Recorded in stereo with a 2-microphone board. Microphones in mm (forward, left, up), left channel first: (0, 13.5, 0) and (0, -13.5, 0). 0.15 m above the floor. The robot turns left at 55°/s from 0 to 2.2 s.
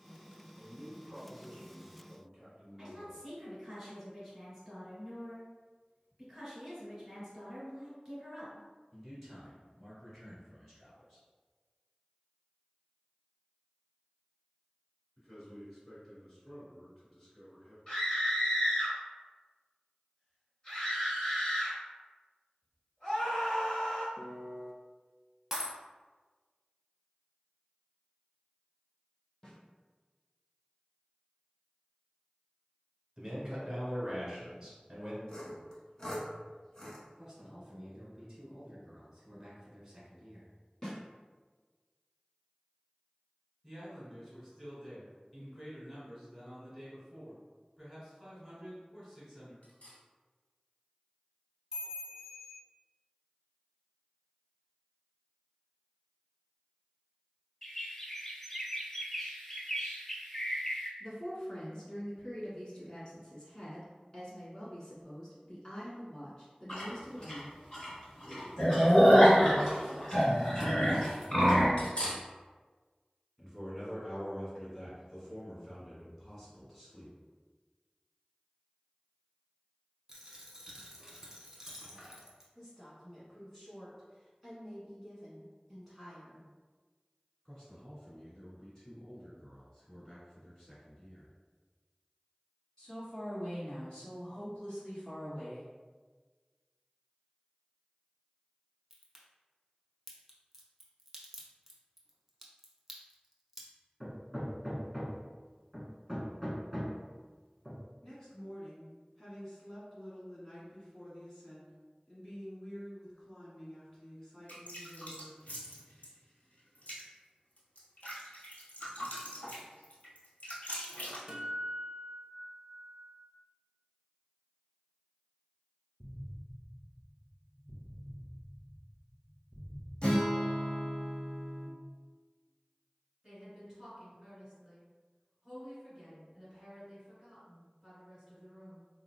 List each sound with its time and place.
0.6 s a man speaking: 50° right, 1.6 m; by 3.2 s 140° right, 1.6 m
2.8 s a woman speaking: 5° right (ahead or behind), 1.9 m
8.9 s a man speaking: 10° left (ahead or behind), 1.5 m
15.2 s a man speaking: centre (ahead or behind), 1.5 m
17.9 s a scream: 30° left (ahead or behind), 1.6 m
24.2 s a piano: 15° right (ahead or behind), 0.5 m
25.5 s breaking glass: 5° right (ahead or behind), 1.3 m
29.4 s a snare drum: 25° left (ahead or behind), 1.4 m
33.2 s a man speaking: 20° right (ahead or behind), 1.5 m
35.3 s sawing: 25° left (ahead or behind), 0.9 m
37.2 s a man speaking: 15° right (ahead or behind), 1.1 m
40.8 s a snare drum: 20° left (ahead or behind), 1.2 m
43.6 s a man speaking: centre (ahead or behind), 1.8 m
49.6 s cutlery clinking: 60° left (ahead or behind), 1.5 m
51.7 s a chime: 20° right (ahead or behind), 1.4 m
57.6 s a bird: 15° left (ahead or behind), 0.5 m
61.0 s a woman speaking: 25° left (ahead or behind), 1.2 m
66.7 s chewing: 30° left (ahead or behind), 1.9 m
71.8 s cutlery clinking: 40° left (ahead or behind), 1.2 m
73.4 s a man speaking: 10° left (ahead or behind), 1.2 m
80.1 s a dropped coin: 20° right (ahead or behind), 0.7 m
82.5 s a woman speaking: centre (ahead or behind), 1.1 m
87.5 s a man speaking: 20° left (ahead or behind), 1.9 m
92.8 s a woman speaking: 25° left (ahead or behind), 1.2 m
98.9 s a crack: 10° right (ahead or behind), 0.6 m
104.0 s hammering: 5° left (ahead or behind), 0.7 m
108.0 s a woman speaking: 15° left (ahead or behind), 1.3 m
114.5 s dripping: 65° left (ahead or behind), 1.0 m
121.3 s a guitar: 35° right (ahead or behind), 0.7 m
126.0 s an explosion: centre (ahead or behind), 0.9 m
130.0 s a guitar: 35° left (ahead or behind), 1.2 m
133.2 s a woman speaking: 15° right (ahead or behind), 1.8 m